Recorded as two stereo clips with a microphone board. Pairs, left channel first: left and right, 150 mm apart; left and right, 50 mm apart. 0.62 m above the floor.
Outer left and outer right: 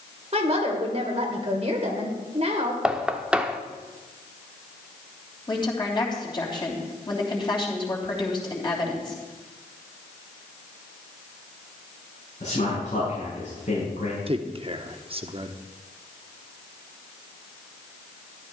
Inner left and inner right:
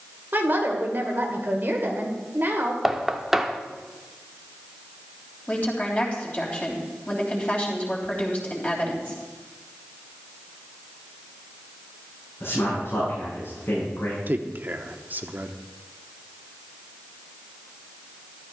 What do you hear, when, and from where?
0.3 s a woman speaking: 45° right (ahead or behind), 2.5 m
2.9 s knocking: 5° right (ahead or behind), 0.8 m
5.5 s a woman speaking: 30° left (ahead or behind), 3 m
12.4 s a man speaking: 55° left (ahead or behind), 6.5 m
14.3 s a man speaking: 40° right (ahead or behind), 0.9 m